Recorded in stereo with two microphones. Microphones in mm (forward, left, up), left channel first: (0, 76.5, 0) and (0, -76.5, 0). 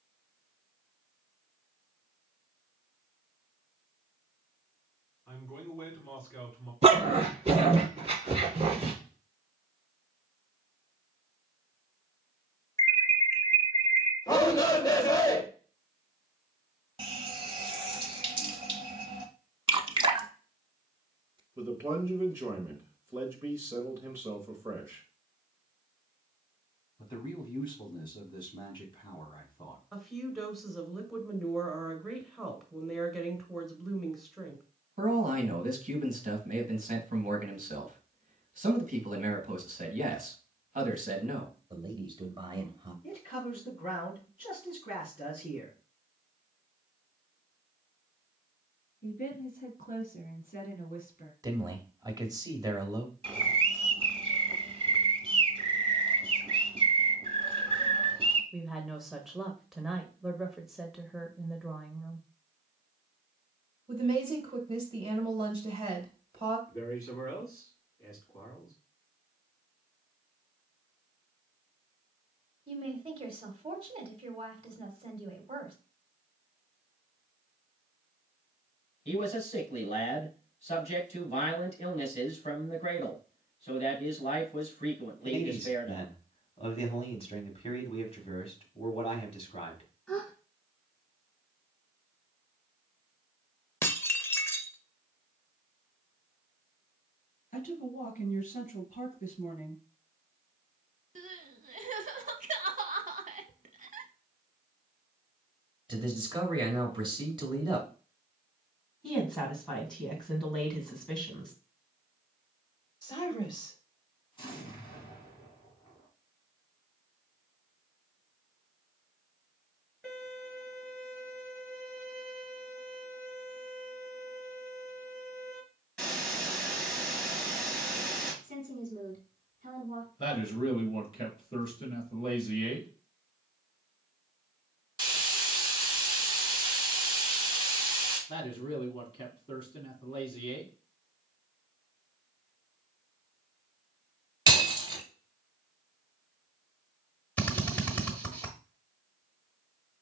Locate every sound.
5.3 s a man speaking: 15° left (ahead or behind), 4 m
6.8 s a dog barking: 40° right (ahead or behind), 1.4 m
12.8 s an alarm: 20° left (ahead or behind), 4 m
14.3 s a shout: 25° left (ahead or behind), 0.9 m
17.0 s a running tap: 35° right (ahead or behind), 1.1 m
19.7 s dripping: 35° right (ahead or behind), 0.7 m
21.6 s a man speaking: 20° right (ahead or behind), 1.1 m
27.0 s a man speaking: 30° left (ahead or behind), 2.5 m
29.9 s a woman speaking: centre (ahead or behind), 1.6 m
35.0 s a man speaking: 55° right (ahead or behind), 1.9 m
41.7 s a man speaking: 30° right (ahead or behind), 1.3 m
43.0 s a man speaking: 30° left (ahead or behind), 3 m
49.0 s a woman speaking: 60° left (ahead or behind), 2.5 m
51.4 s a man speaking: 25° right (ahead or behind), 1.2 m
53.2 s a bird: 35° right (ahead or behind), 1.2 m
58.5 s a woman speaking: centre (ahead or behind), 0.9 m
63.9 s a woman speaking: 40° right (ahead or behind), 2.0 m
66.7 s a man speaking: 25° left (ahead or behind), 3.5 m
72.7 s a woman speaking: 35° right (ahead or behind), 1.7 m
79.0 s a man speaking: 40° left (ahead or behind), 3 m
85.2 s a man speaking: 40° left (ahead or behind), 1.7 m
90.1 s a gasp: 5° left (ahead or behind), 2 m
93.8 s dishes clattering: 15° left (ahead or behind), 0.5 m
97.5 s a woman speaking: 55° left (ahead or behind), 3 m
101.2 s crying: 55° right (ahead or behind), 0.6 m
105.9 s a man speaking: 30° right (ahead or behind), 1.7 m
109.0 s a woman speaking: 5° left (ahead or behind), 3.5 m
113.0 s a woman speaking: 30° left (ahead or behind), 1.4 m
114.4 s an explosion: 30° left (ahead or behind), 2 m
120.0 s a violin: 5° left (ahead or behind), 3 m
126.0 s a hiss: 10° left (ahead or behind), 3 m
128.4 s a woman speaking: 50° right (ahead or behind), 2.5 m
130.2 s a man speaking: 30° left (ahead or behind), 3.5 m
135.0 s frying: 30° right (ahead or behind), 2.5 m
138.3 s a man speaking: 35° left (ahead or behind), 2 m
144.5 s breaking glass: 25° right (ahead or behind), 1.0 m
147.4 s a drill: 10° left (ahead or behind), 1.1 m